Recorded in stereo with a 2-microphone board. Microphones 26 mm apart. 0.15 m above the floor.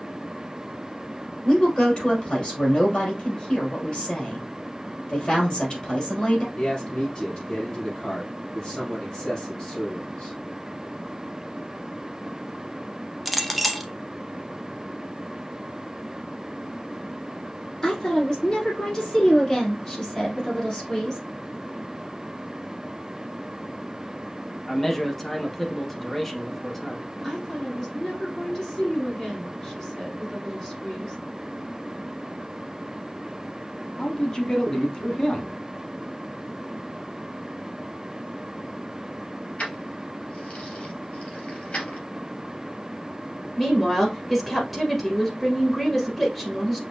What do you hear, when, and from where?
1.4 s a woman speaking: 35° left (ahead or behind), 3.5 m
6.5 s a man speaking: 15° left (ahead or behind), 3.5 m
13.2 s a clink: centre (ahead or behind), 0.7 m
17.8 s a woman speaking: 25° left (ahead or behind), 3 m
24.7 s a man speaking: 5° left (ahead or behind), 1.2 m
27.2 s a woman speaking: 20° left (ahead or behind), 2.5 m
34.0 s a man speaking: 25° left (ahead or behind), 1.1 m
39.6 s keys jangling: 45° left (ahead or behind), 2.5 m
43.6 s a woman speaking: 5° left (ahead or behind), 2 m